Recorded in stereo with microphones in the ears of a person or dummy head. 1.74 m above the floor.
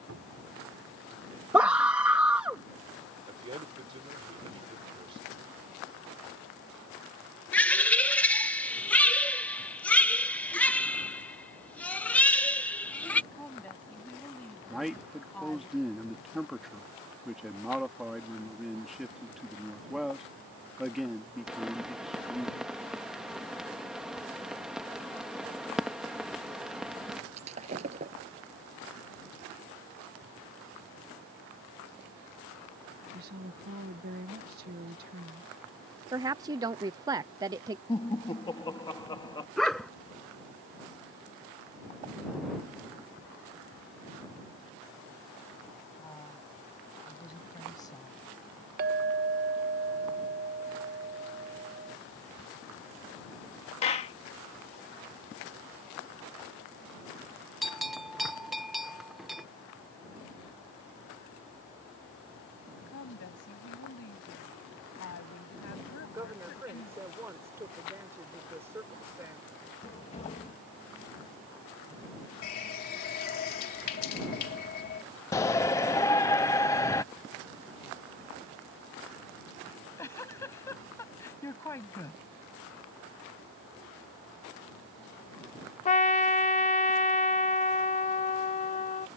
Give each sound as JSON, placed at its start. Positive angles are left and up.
{"t": 0.1, "sound": "a cupboard door", "side_deg": -90}
{"t": 1.5, "sound": "a scream", "side_deg": -10}
{"t": 3.3, "sound": "a man speaking", "side_deg": -30}
{"t": 7.5, "sound": "a bird", "side_deg": 5}
{"t": 13.3, "sound": "a woman speaking", "side_deg": 5}
{"t": 14.7, "sound": "a man speaking", "side_deg": 0}
{"t": 21.5, "sound": "a pop", "side_deg": -5}
{"t": 27.4, "sound": "breaking glass", "side_deg": -35}
{"t": 33.1, "sound": "a woman speaking", "side_deg": -50}
{"t": 36.1, "sound": "a woman speaking", "side_deg": -20}
{"t": 37.9, "sound": "laughter", "side_deg": 15}
{"t": 39.6, "sound": "a dog barking", "side_deg": 0}
{"t": 46.0, "sound": "a woman speaking", "side_deg": 20}
{"t": 48.8, "sound": "a clink", "side_deg": -45}
{"t": 53.8, "sound": "a clap", "side_deg": 30}
{"t": 57.6, "sound": "a bell", "side_deg": 0}
{"t": 62.9, "sound": "a woman speaking", "side_deg": 70}
{"t": 66.1, "sound": "a woman speaking", "side_deg": -15}
{"t": 69.8, "sound": "a cupboard door", "side_deg": 35}
{"t": 72.4, "sound": "a running tap", "side_deg": 50}
{"t": 75.3, "sound": "a shout", "side_deg": 15}
{"t": 79.7, "sound": "a giggle", "side_deg": 15}
{"t": 85.8, "sound": "a trumpet", "side_deg": 35}